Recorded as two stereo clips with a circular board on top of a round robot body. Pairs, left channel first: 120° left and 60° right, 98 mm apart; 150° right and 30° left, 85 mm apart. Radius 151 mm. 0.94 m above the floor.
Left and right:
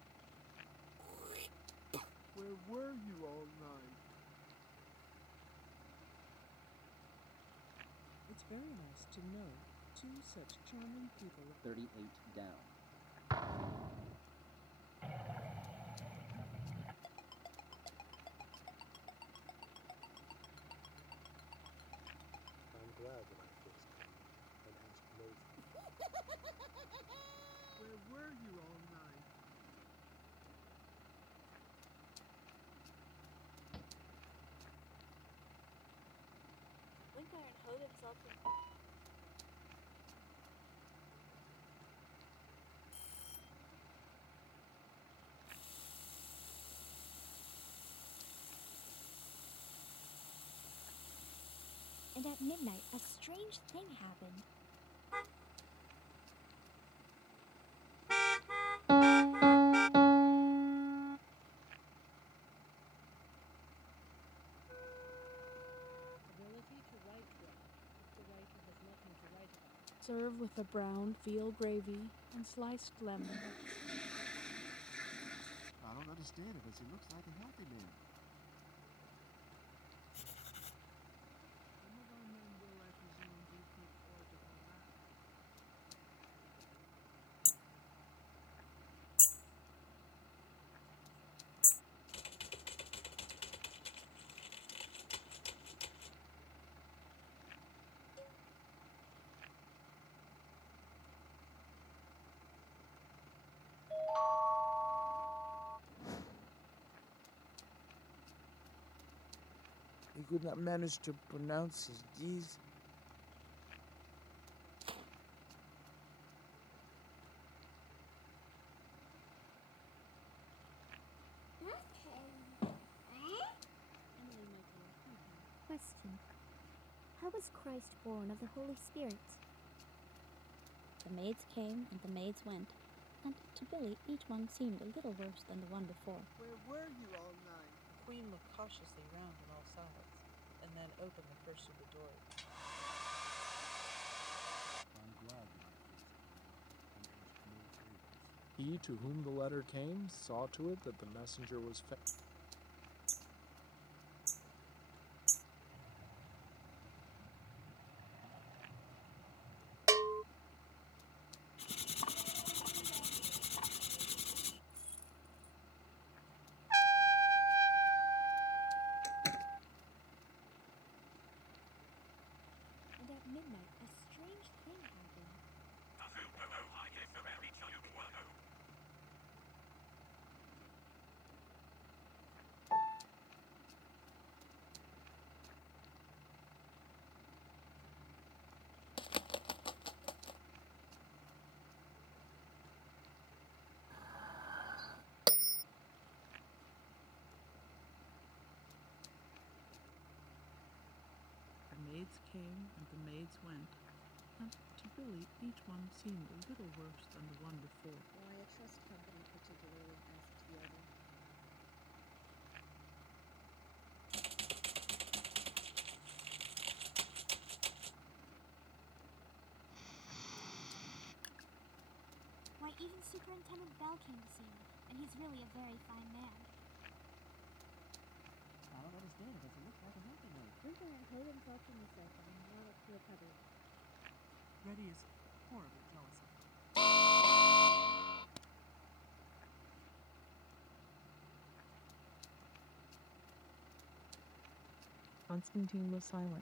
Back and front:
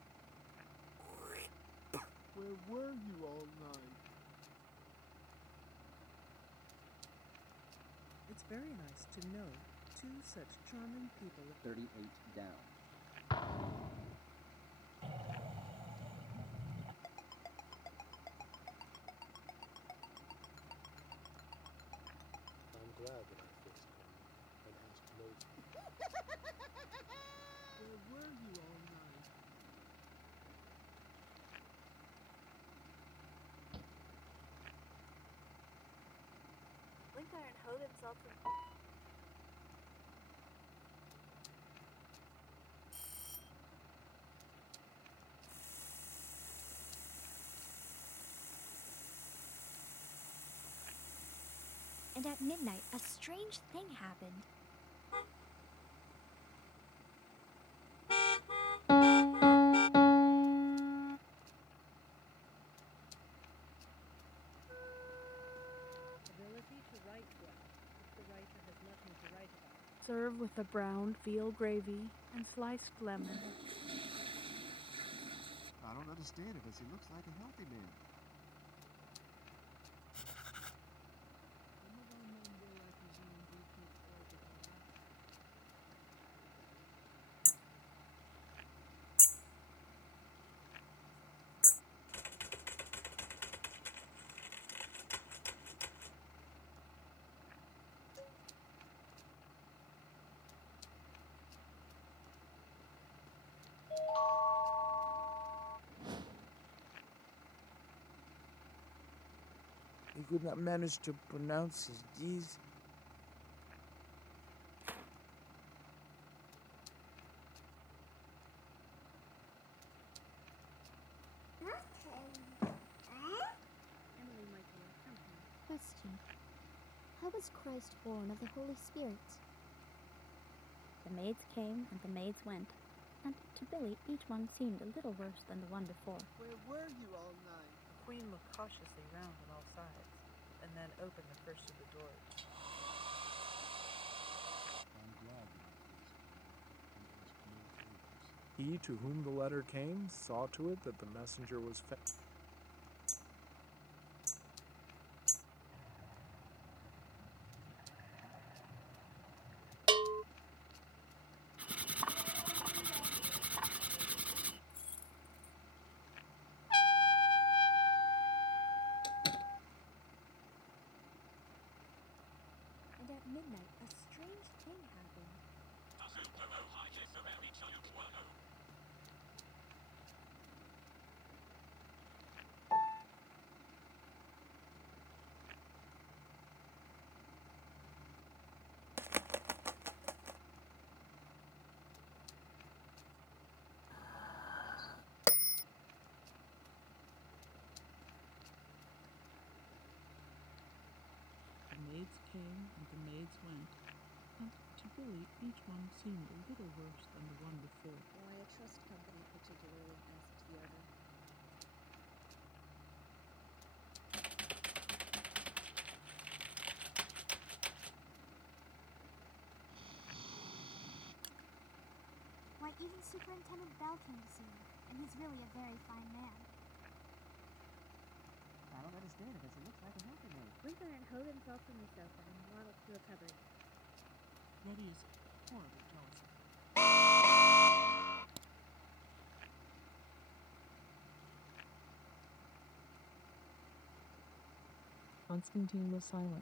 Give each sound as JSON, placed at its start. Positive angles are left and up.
{"t": 1.0, "sound": "throat clearing", "azimuth_deg": -35}
{"t": 2.4, "sound": "a man speaking", "azimuth_deg": -175}
{"t": 8.3, "sound": "a woman speaking", "azimuth_deg": 150}
{"t": 11.6, "sound": "a man speaking", "azimuth_deg": -15}
{"t": 13.3, "sound": "an explosion", "azimuth_deg": -110}
{"t": 15.0, "sound": "breathing", "azimuth_deg": 20}
{"t": 17.0, "sound": "a ringtone", "azimuth_deg": 160}
{"t": 22.7, "sound": "a man speaking", "azimuth_deg": 175}
{"t": 25.6, "sound": "laughter", "azimuth_deg": -70}
{"t": 27.8, "sound": "a man speaking", "azimuth_deg": -155}
{"t": 33.7, "sound": "a shout", "azimuth_deg": 35}
{"t": 37.1, "sound": "a woman speaking", "azimuth_deg": 145}
{"t": 38.5, "sound": "a piano", "azimuth_deg": -55}
{"t": 42.9, "sound": "a bell", "azimuth_deg": 120}
{"t": 45.5, "sound": "a running tap", "azimuth_deg": 150}
{"t": 52.1, "sound": "a woman speaking", "azimuth_deg": 125}
{"t": 55.1, "sound": "a car horn", "azimuth_deg": -145}
{"t": 58.9, "sound": "a piano", "azimuth_deg": -110}
{"t": 64.7, "sound": "a flute", "azimuth_deg": 75}
{"t": 66.3, "sound": "a woman speaking", "azimuth_deg": 140}
{"t": 70.0, "sound": "a woman speaking", "azimuth_deg": 140}
{"t": 73.2, "sound": "a toilet flushing", "azimuth_deg": 40}
{"t": 75.8, "sound": "a man speaking", "azimuth_deg": 165}
{"t": 80.1, "sound": "writing", "azimuth_deg": 130}
{"t": 81.8, "sound": "a woman speaking", "azimuth_deg": -160}
{"t": 87.5, "sound": "hammering", "azimuth_deg": 145}
{"t": 92.1, "sound": "typing on a keyboard", "azimuth_deg": 145}
{"t": 98.2, "sound": "a cowbell", "azimuth_deg": 155}
{"t": 103.9, "sound": "a chime", "azimuth_deg": -140}
{"t": 105.9, "sound": "a whoosh", "azimuth_deg": 65}
{"t": 110.2, "sound": "a man speaking", "azimuth_deg": 165}
{"t": 114.8, "sound": "a gunshot", "azimuth_deg": -35}
{"t": 121.6, "sound": "a child speaking", "azimuth_deg": 150}
{"t": 124.2, "sound": "a woman speaking", "azimuth_deg": 100}
{"t": 125.7, "sound": "a woman speaking", "azimuth_deg": -120}
{"t": 131.1, "sound": "a woman speaking", "azimuth_deg": -80}
{"t": 136.4, "sound": "a man speaking", "azimuth_deg": 70}
{"t": 137.9, "sound": "a woman speaking", "azimuth_deg": -80}
{"t": 142.3, "sound": "a hair dryer", "azimuth_deg": 35}
{"t": 144.9, "sound": "a man speaking", "azimuth_deg": 10}
{"t": 148.6, "sound": "a man speaking", "azimuth_deg": 85}
{"t": 152.1, "sound": "hammering", "azimuth_deg": -55}
{"t": 155.7, "sound": "breathing", "azimuth_deg": -40}
{"t": 159.9, "sound": "a bell", "azimuth_deg": 0}
{"t": 161.6, "sound": "cutlery clinking", "azimuth_deg": 105}
{"t": 164.7, "sound": "keys jangling", "azimuth_deg": -155}
{"t": 166.7, "sound": "a trumpet", "azimuth_deg": -120}
{"t": 169.0, "sound": "a door slam", "azimuth_deg": -175}
{"t": 173.0, "sound": "a woman speaking", "azimuth_deg": 155}
{"t": 176.0, "sound": "whispering", "azimuth_deg": 55}
{"t": 182.7, "sound": "a piano", "azimuth_deg": 170}
{"t": 189.0, "sound": "a bird", "azimuth_deg": 90}
{"t": 193.9, "sound": "breathing", "azimuth_deg": -105}
{"t": 195.3, "sound": "a bell", "azimuth_deg": -95}
{"t": 201.7, "sound": "a woman speaking", "azimuth_deg": 35}
{"t": 208.1, "sound": "a woman speaking", "azimuth_deg": 70}
{"t": 214.1, "sound": "typing on a keyboard", "azimuth_deg": -45}
{"t": 219.7, "sound": "an explosion", "azimuth_deg": 35}
{"t": 221.2, "sound": "crushing", "azimuth_deg": 45}
{"t": 222.6, "sound": "a woman speaking", "azimuth_deg": -95}
{"t": 228.7, "sound": "a man speaking", "azimuth_deg": 85}
{"t": 230.6, "sound": "a woman speaking", "azimuth_deg": 105}
{"t": 234.6, "sound": "a woman speaking", "azimuth_deg": 5}
{"t": 236.8, "sound": "an alarm", "azimuth_deg": 150}
{"t": 238.4, "sound": "a crack", "azimuth_deg": 40}
{"t": 245.3, "sound": "a woman speaking", "azimuth_deg": -160}